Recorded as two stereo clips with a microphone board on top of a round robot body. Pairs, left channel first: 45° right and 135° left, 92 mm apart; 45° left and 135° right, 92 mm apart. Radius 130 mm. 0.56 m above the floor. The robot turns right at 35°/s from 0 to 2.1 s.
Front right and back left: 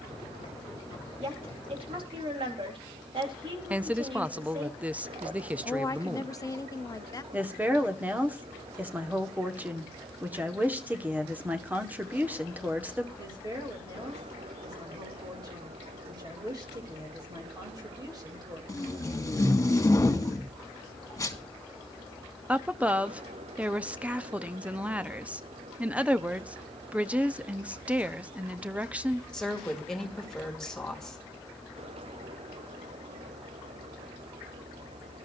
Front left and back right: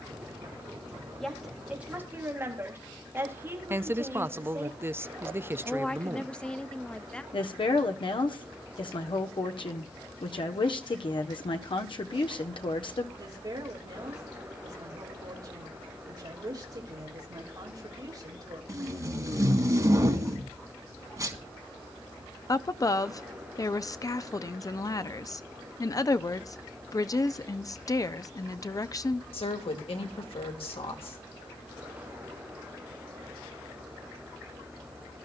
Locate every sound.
1.2 s a woman speaking: 125° left, 4 m; by 4.7 s 160° left, 4 m
3.7 s a man speaking: 170° right, 0.6 m
5.7 s a woman speaking: 30° right, 0.8 m
7.3 s a woman speaking: 65° left, 1.5 m
13.2 s a woman speaking: straight behind, 2.5 m
18.7 s tape being pulled: 95° right, 1.8 m
22.5 s a woman speaking: 65° left, 0.8 m
29.3 s a woman speaking: 40° left, 2.5 m